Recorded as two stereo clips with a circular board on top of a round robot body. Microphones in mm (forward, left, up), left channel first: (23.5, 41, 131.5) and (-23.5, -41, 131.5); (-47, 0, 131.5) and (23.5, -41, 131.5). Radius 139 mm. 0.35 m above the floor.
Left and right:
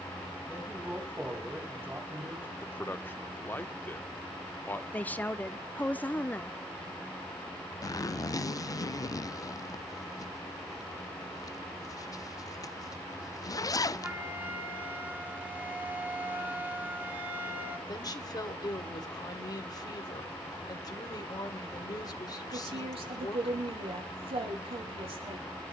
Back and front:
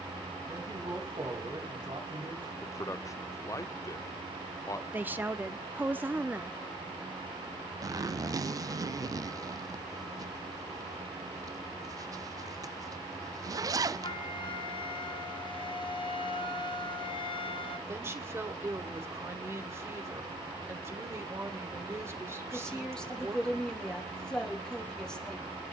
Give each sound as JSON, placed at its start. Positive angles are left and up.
{"t": 0.5, "sound": "a man speaking", "azimuth_deg": -50, "distance_m": 4.5}
{"t": 2.6, "sound": "a man speaking", "azimuth_deg": 120, "distance_m": 1.3}
{"t": 4.9, "sound": "a woman speaking", "azimuth_deg": 10, "distance_m": 1.2}
{"t": 7.8, "sound": "a zipper", "azimuth_deg": 10, "distance_m": 0.6}
{"t": 14.0, "sound": "a flute", "azimuth_deg": 170, "distance_m": 1.3}
{"t": 17.9, "sound": "a woman speaking", "azimuth_deg": 20, "distance_m": 2.5}
{"t": 22.5, "sound": "a woman speaking", "azimuth_deg": -130, "distance_m": 7.5}